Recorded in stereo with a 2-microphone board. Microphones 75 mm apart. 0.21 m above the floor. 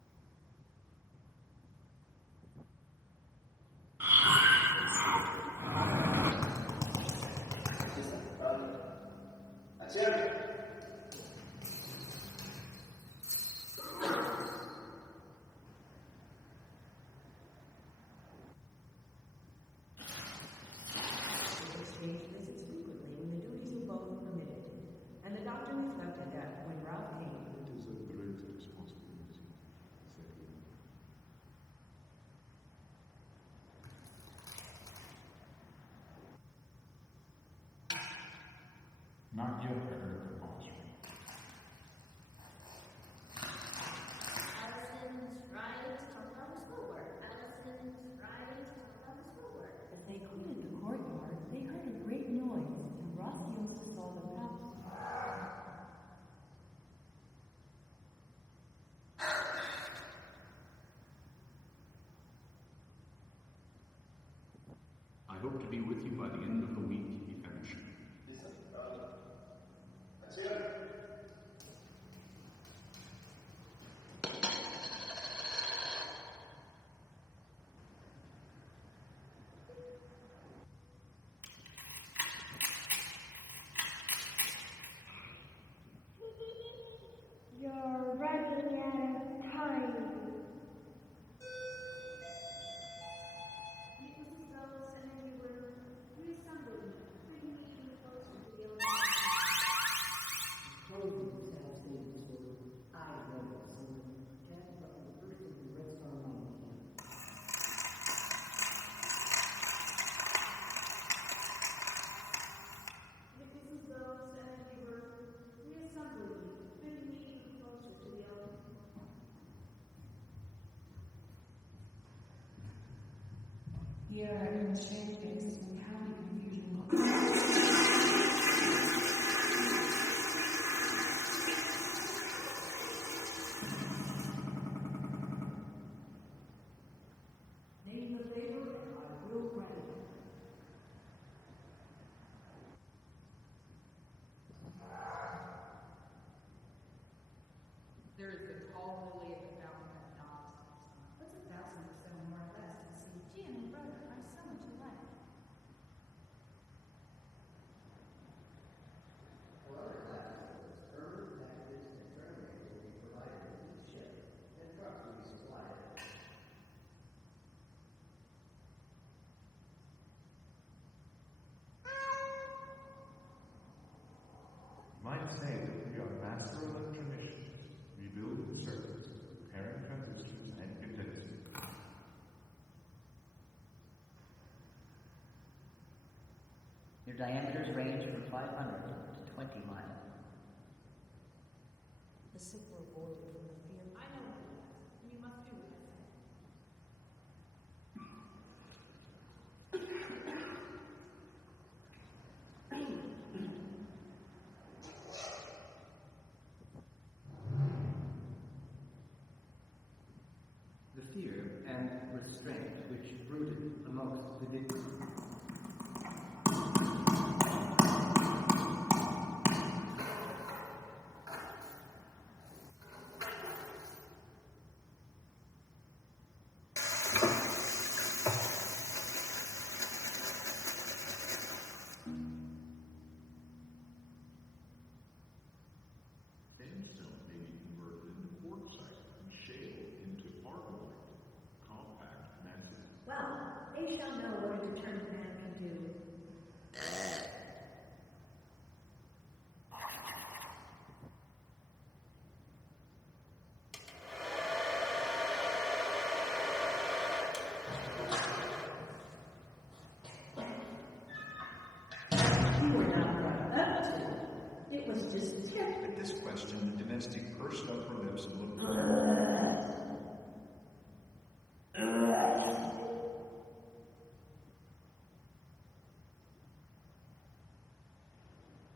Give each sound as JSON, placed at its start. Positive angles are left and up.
{"t": 4.0, "sound": "breathing", "side_deg": -35, "distance_m": 0.5}
{"t": 6.4, "sound": "a clap", "side_deg": 50, "distance_m": 1.6}
{"t": 8.0, "sound": "running footsteps", "side_deg": 75, "distance_m": 0.9}
{"t": 11.6, "sound": "a rattle", "side_deg": -40, "distance_m": 1.8}
{"t": 13.8, "sound": "a sneeze", "side_deg": 5, "distance_m": 2.5}
{"t": 20.0, "sound": "crumpling", "side_deg": 20, "distance_m": 2.5}
{"t": 21.6, "sound": "a woman speaking", "side_deg": -45, "distance_m": 1.7}
{"t": 27.5, "sound": "a man speaking", "side_deg": -10, "distance_m": 1.1}
{"t": 33.8, "sound": "tearing paper", "side_deg": 55, "distance_m": 1.2}
{"t": 37.9, "sound": "a snare drum", "side_deg": -65, "distance_m": 2.0}
{"t": 39.3, "sound": "a man speaking", "side_deg": 15, "distance_m": 1.5}
{"t": 41.0, "sound": "tearing paper", "side_deg": 75, "distance_m": 2.0}
{"t": 44.5, "sound": "a woman speaking", "side_deg": 0, "distance_m": 2.5}
{"t": 47.2, "sound": "a woman speaking", "side_deg": -45, "distance_m": 3.0}
{"t": 49.9, "sound": "a woman speaking", "side_deg": 20, "distance_m": 1.2}
{"t": 54.6, "sound": "a cat meowing", "side_deg": 50, "distance_m": 3.0}
{"t": 59.2, "sound": "breathing", "side_deg": 5, "distance_m": 1.3}
{"t": 65.3, "sound": "a man speaking", "side_deg": 10, "distance_m": 1.4}
{"t": 68.3, "sound": "running footsteps", "side_deg": 75, "distance_m": 1.2}
{"t": 74.2, "sound": "a dropped coin", "side_deg": -15, "distance_m": 1.0}
{"t": 79.7, "sound": "a cowbell", "side_deg": 45, "distance_m": 2.5}
{"t": 81.4, "sound": "a camera shutter", "side_deg": -25, "distance_m": 1.0}
{"t": 85.1, "sound": "a child speaking", "side_deg": 25, "distance_m": 1.1}
{"t": 91.4, "sound": "a doorbell", "side_deg": 40, "distance_m": 2.5}
{"t": 94.0, "sound": "a woman speaking", "side_deg": -30, "distance_m": 1.5}
{"t": 98.8, "sound": "an alarm", "side_deg": -25, "distance_m": 1.5}
{"t": 100.6, "sound": "a man speaking", "side_deg": 20, "distance_m": 3.0}
{"t": 107.0, "sound": "a dropped coin", "side_deg": 45, "distance_m": 0.6}
{"t": 113.3, "sound": "a woman speaking", "side_deg": 5, "distance_m": 2.0}
{"t": 118.5, "sound": "a cupboard door", "side_deg": -20, "distance_m": 3.0}
{"t": 124.1, "sound": "a woman speaking", "side_deg": -50, "distance_m": 3.5}
{"t": 126.9, "sound": "a toilet flushing", "side_deg": -40, "distance_m": 1.3}
{"t": 133.6, "sound": "a gunshot", "side_deg": 35, "distance_m": 1.1}
{"t": 137.8, "sound": "a woman speaking", "side_deg": -35, "distance_m": 2.0}
{"t": 144.5, "sound": "a cat meowing", "side_deg": -10, "distance_m": 2.0}
{"t": 148.2, "sound": "a woman speaking", "side_deg": -10, "distance_m": 2.5}
{"t": 151.2, "sound": "a woman speaking", "side_deg": -50, "distance_m": 2.5}
{"t": 153.3, "sound": "a woman speaking", "side_deg": -5, "distance_m": 1.0}
{"t": 159.6, "sound": "a man speaking", "side_deg": 50, "distance_m": 3.5}
{"t": 166.0, "sound": "a snare drum", "side_deg": -20, "distance_m": 3.5}
{"t": 171.8, "sound": "a cat meowing", "side_deg": 55, "distance_m": 1.1}
{"t": 174.9, "sound": "a man speaking", "side_deg": 20, "distance_m": 1.4}
{"t": 181.4, "sound": "tearing paper", "side_deg": 20, "distance_m": 0.9}
{"t": 187.1, "sound": "a man speaking", "side_deg": 20, "distance_m": 1.0}
{"t": 192.3, "sound": "a woman speaking", "side_deg": 0, "distance_m": 1.1}
{"t": 193.9, "sound": "a woman speaking", "side_deg": -15, "distance_m": 2.5}
{"t": 197.9, "sound": "a cough", "side_deg": -25, "distance_m": 1.5}
{"t": 204.8, "sound": "a zipper", "side_deg": 55, "distance_m": 1.9}
{"t": 207.2, "sound": "a whoosh", "side_deg": 55, "distance_m": 1.9}
{"t": 210.9, "sound": "a man speaking", "side_deg": 20, "distance_m": 1.8}
{"t": 214.7, "sound": "typing on a keyboard", "side_deg": -35, "distance_m": 0.9}
{"t": 219.9, "sound": "a rattle", "side_deg": -55, "distance_m": 2.5}
{"t": 226.8, "sound": "frying", "side_deg": 50, "distance_m": 0.5}
{"t": 232.1, "sound": "a piano", "side_deg": 65, "distance_m": 0.7}
{"t": 236.5, "sound": "a man speaking", "side_deg": -20, "distance_m": 1.4}
{"t": 243.1, "sound": "a woman speaking", "side_deg": -20, "distance_m": 3.0}
{"t": 246.7, "sound": "a squeak", "side_deg": -10, "distance_m": 0.6}
{"t": 249.7, "sound": "writing", "side_deg": -20, "distance_m": 0.7}
{"t": 253.7, "sound": "a hair dryer", "side_deg": -5, "distance_m": 0.9}
{"t": 257.7, "sound": "a dog barking", "side_deg": -10, "distance_m": 2.5}
{"t": 262.6, "sound": "a woman speaking", "side_deg": 45, "distance_m": 2.5}
{"t": 265.8, "sound": "a man speaking", "side_deg": -5, "distance_m": 1.4}
{"t": 268.6, "sound": "a scream", "side_deg": -25, "distance_m": 1.0}
{"t": 272.8, "sound": "a cowbell", "side_deg": -30, "distance_m": 1.2}